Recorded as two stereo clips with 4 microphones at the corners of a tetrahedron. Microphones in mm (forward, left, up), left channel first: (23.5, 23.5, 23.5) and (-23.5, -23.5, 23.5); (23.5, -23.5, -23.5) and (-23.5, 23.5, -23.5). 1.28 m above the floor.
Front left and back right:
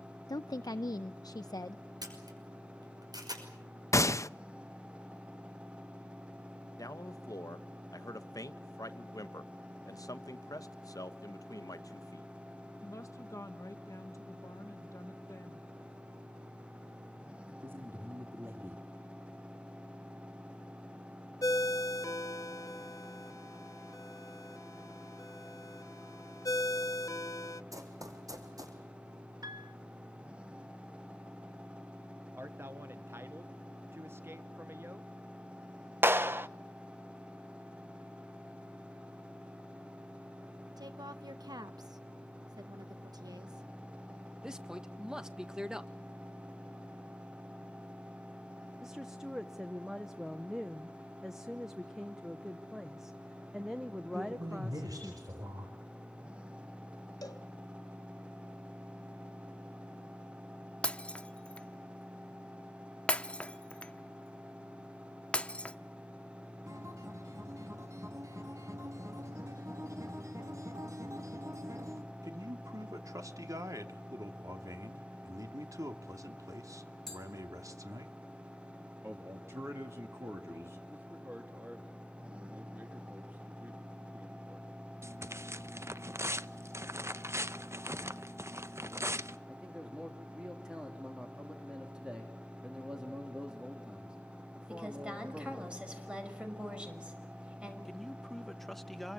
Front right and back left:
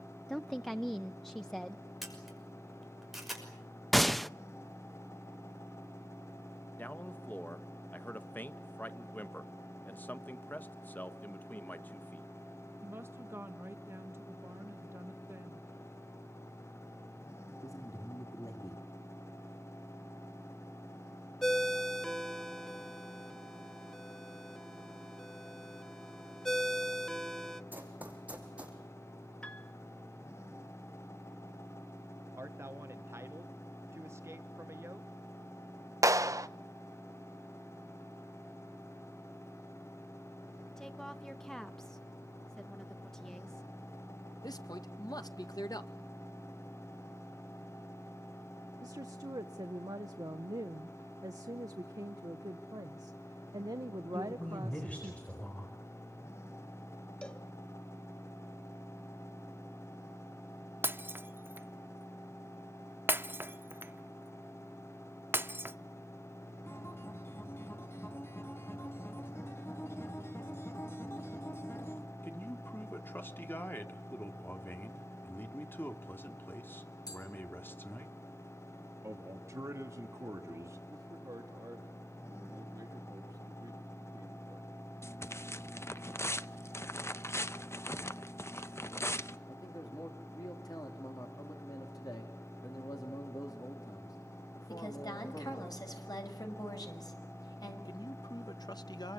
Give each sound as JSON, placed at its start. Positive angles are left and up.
{"t": 0.3, "sound": "a woman speaking", "azimuth_deg": 40, "distance_m": 0.7}
{"t": 2.0, "sound": "a camera shutter", "azimuth_deg": -140, "distance_m": 6.0}
{"t": 3.9, "sound": "a gunshot", "azimuth_deg": 45, "distance_m": 0.6}
{"t": 6.8, "sound": "a man speaking", "azimuth_deg": 15, "distance_m": 1.2}
{"t": 12.8, "sound": "a woman speaking", "azimuth_deg": 85, "distance_m": 1.0}
{"t": 17.5, "sound": "a man speaking", "azimuth_deg": -80, "distance_m": 3.0}
{"t": 21.4, "sound": "a ringtone", "azimuth_deg": 35, "distance_m": 1.0}
{"t": 27.7, "sound": "running footsteps", "azimuth_deg": -160, "distance_m": 4.0}
{"t": 29.4, "sound": "a piano", "azimuth_deg": -120, "distance_m": 1.4}
{"t": 32.3, "sound": "a man speaking", "azimuth_deg": 175, "distance_m": 1.1}
{"t": 36.0, "sound": "a clap", "azimuth_deg": 170, "distance_m": 0.8}
{"t": 40.8, "sound": "a woman speaking", "azimuth_deg": -125, "distance_m": 0.9}
{"t": 44.4, "sound": "a man speaking", "azimuth_deg": -55, "distance_m": 1.7}
{"t": 48.8, "sound": "a woman speaking", "azimuth_deg": 140, "distance_m": 1.0}
{"t": 54.1, "sound": "a woman speaking", "azimuth_deg": -115, "distance_m": 4.5}
{"t": 57.2, "sound": "a cowbell", "azimuth_deg": 25, "distance_m": 2.0}
{"t": 60.8, "sound": "breaking glass", "azimuth_deg": 105, "distance_m": 0.9}
{"t": 66.7, "sound": "a guitar", "azimuth_deg": -95, "distance_m": 2.5}
{"t": 72.2, "sound": "a man speaking", "azimuth_deg": -100, "distance_m": 2.5}
{"t": 77.1, "sound": "tapping", "azimuth_deg": -40, "distance_m": 7.0}
{"t": 79.0, "sound": "a man speaking", "azimuth_deg": 180, "distance_m": 1.8}
{"t": 80.9, "sound": "a man speaking", "azimuth_deg": 165, "distance_m": 1.8}
{"t": 85.0, "sound": "tearing paper", "azimuth_deg": -90, "distance_m": 0.7}
{"t": 89.5, "sound": "a man speaking", "azimuth_deg": -60, "distance_m": 3.0}
{"t": 94.7, "sound": "a woman speaking", "azimuth_deg": -60, "distance_m": 5.5}
{"t": 97.8, "sound": "a man speaking", "azimuth_deg": -40, "distance_m": 1.1}